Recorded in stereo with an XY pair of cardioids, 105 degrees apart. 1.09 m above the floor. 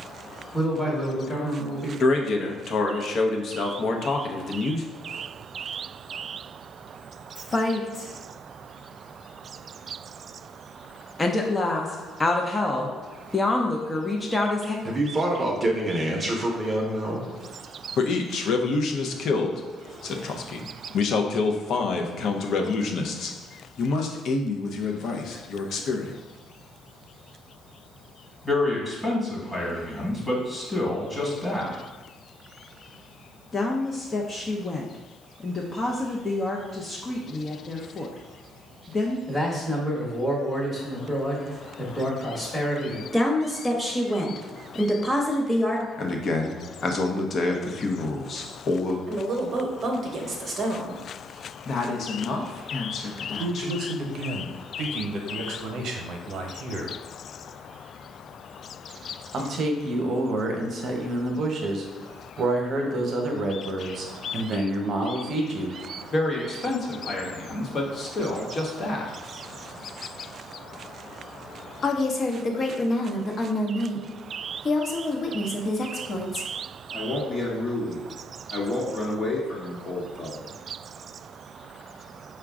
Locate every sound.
0.5 s a man speaking: 30° left, 1.3 m
2.0 s a man speaking: 55° left, 0.7 m
7.3 s a woman speaking: 40° left, 0.6 m
11.2 s a woman speaking: 20° left, 0.6 m
14.8 s a man speaking: 30° right, 0.7 m
18.0 s a man speaking: 65° left, 0.6 m
23.8 s a man speaking: 70° left, 0.7 m
28.4 s a man speaking: 15° left, 1.4 m
33.5 s a woman speaking: 30° left, 0.6 m
39.3 s a man speaking: 15° left, 1.1 m
43.1 s a woman speaking: 5° left, 1.0 m
46.0 s a man speaking: 40° left, 0.7 m
49.1 s a woman speaking: 50° right, 0.8 m
51.6 s a woman speaking: 50° left, 0.7 m
53.4 s a man speaking: 70° right, 0.8 m
59.3 s a man speaking: 50° right, 0.8 m
66.1 s a man speaking: 45° left, 1.0 m
71.8 s a woman speaking: 40° left, 0.9 m
76.9 s a man speaking: 40° left, 1.0 m